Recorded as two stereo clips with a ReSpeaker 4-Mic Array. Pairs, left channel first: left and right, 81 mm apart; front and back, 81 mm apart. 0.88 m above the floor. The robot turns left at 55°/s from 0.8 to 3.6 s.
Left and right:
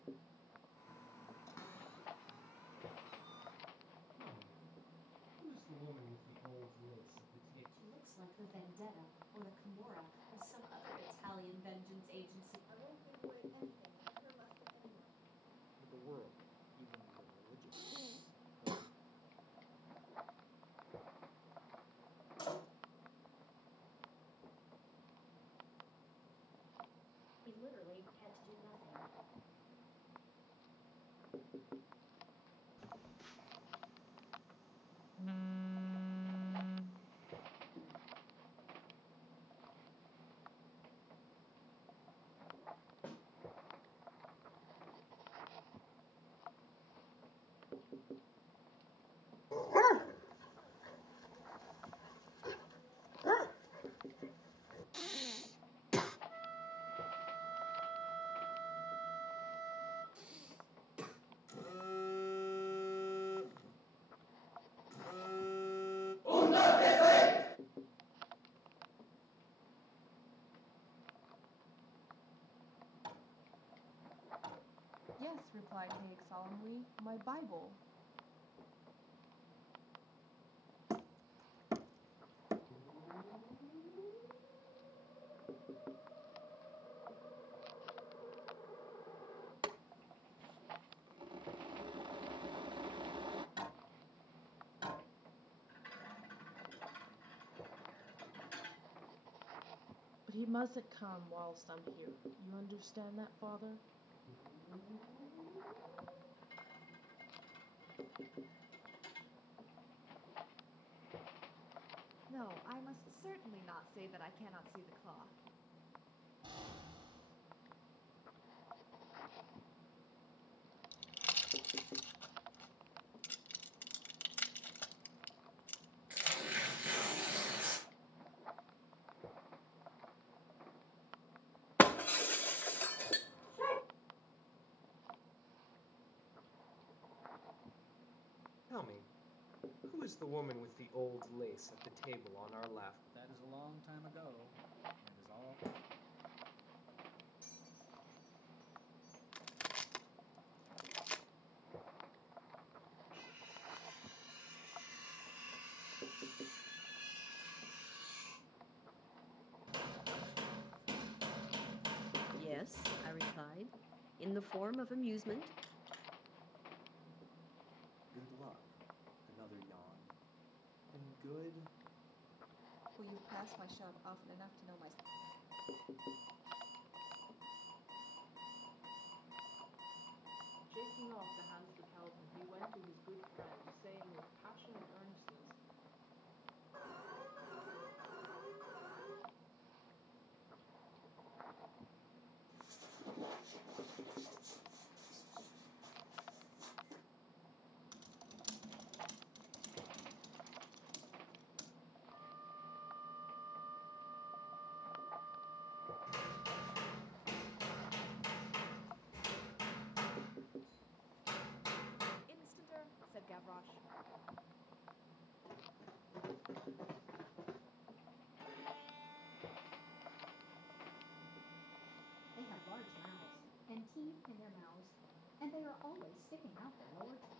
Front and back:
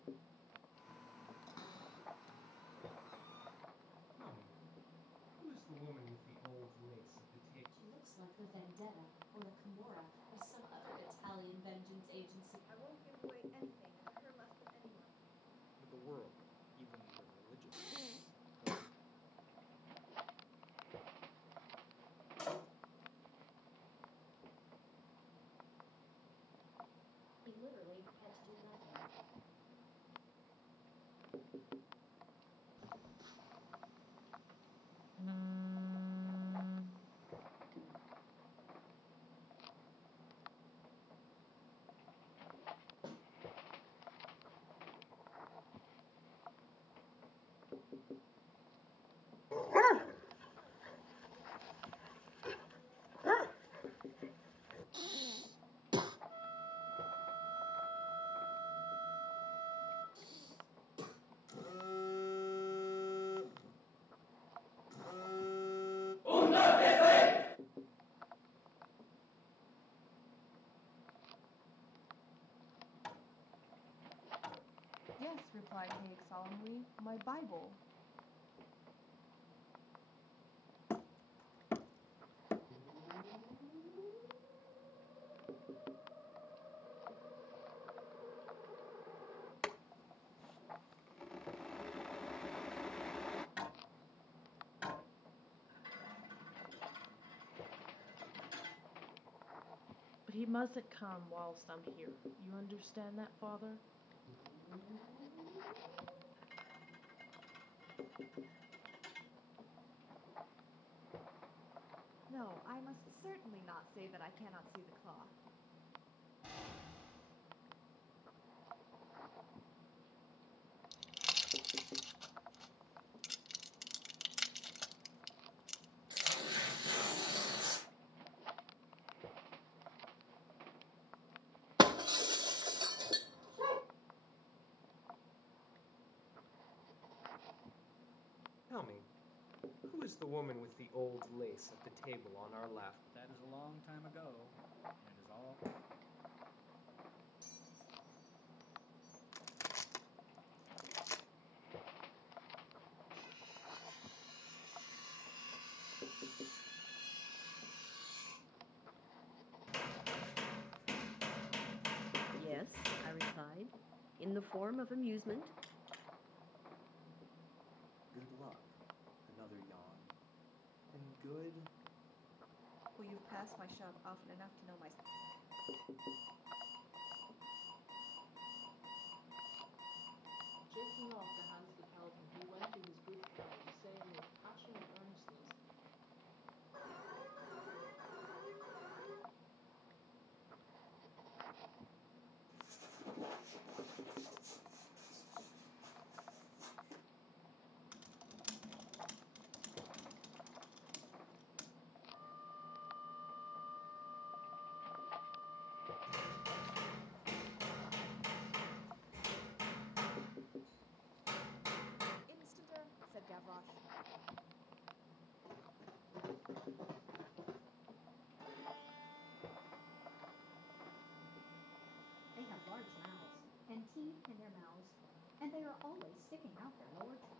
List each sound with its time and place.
1.5 s a cupboard door: 40° left, 2.0 m; by 3.5 s 75° right, 2.0 m
4.2 s a man speaking: 105° right, 7.5 m
7.7 s a woman speaking: 160° right, 7 m
12.7 s a woman speaking: 105° right, 4 m
15.8 s a man speaking: 90° right, 1.3 m
17.7 s breathing: 100° right, 0.8 m
22.4 s a door slam: 80° left, 3 m
27.4 s a woman speaking: 160° left, 5 m
32.8 s a phone buzzing: straight behind, 0.5 m
37.8 s a thud: 170° left, 5.5 m
43.0 s a snare drum: 160° left, 4 m
49.5 s a dog barking: 75° left, 0.8 m
54.9 s breathing: 175° left, 0.6 m
56.3 s a flute: 175° left, 1.7 m
60.1 s breathing: 170° right, 1.8 m
61.5 s a phone buzzing: 40° left, 1.0 m
66.2 s a shout: 55° left, 0.8 m
73.0 s hammering: 90° right, 2.5 m
75.2 s a woman speaking: 50° right, 1.0 m
80.9 s hammering: 55° right, 0.7 m
82.7 s a whoosh: 120° left, 1.4 m
89.6 s boiling: 85° right, 0.7 m
93.6 s hammering: 105° right, 7.5 m
95.7 s a rattle: 160° left, 7.5 m
100.3 s a woman speaking: 110° right, 0.8 m
104.3 s a whoosh: 165° right, 6.5 m
106.4 s a rattle: 90° left, 2 m
112.3 s a woman speaking: 145° right, 0.9 m
116.4 s an explosion: 105° right, 4.5 m
120.9 s a pop: 100° left, 0.7 m
126.1 s tearing paper: 160° right, 6 m
131.8 s breaking glass: 155° left, 0.7 m
138.7 s a man speaking: 50° left, 1.1 m
143.1 s a man speaking: 65° right, 1.2 m
145.7 s a thud: 130° left, 1.4 m
147.4 s a bell: 160° left, 4.5 m
149.3 s crushing: 25° left, 0.7 m
153.1 s cutlery clinking: 165° right, 6.5 m
159.7 s hammering: 80° right, 1.3 m
162.3 s a woman speaking: 165° left, 0.6 m
165.6 s crushing: 115° left, 3 m
168.1 s a man speaking: 130° right, 1.6 m
173.0 s a woman speaking: 115° right, 1.2 m
175.1 s an alarm clock: 135° right, 4.5 m
180.7 s a woman speaking: 160° right, 3 m
186.7 s an alarm: 155° right, 9.5 m
192.5 s a squeak: 130° right, 8.5 m
197.9 s typing on a keyboard: 105° right, 1.3 m
202.1 s a flute: 145° right, 9.5 m
206.1 s hammering: 130° left, 6 m
212.3 s a woman speaking: 145° left, 0.8 m
215.4 s running footsteps: 130° left, 4 m; by 217.6 s 165° left, 5 m
218.4 s a violin: 145° right, 6 m
222.4 s a woman speaking: 120° left, 1.5 m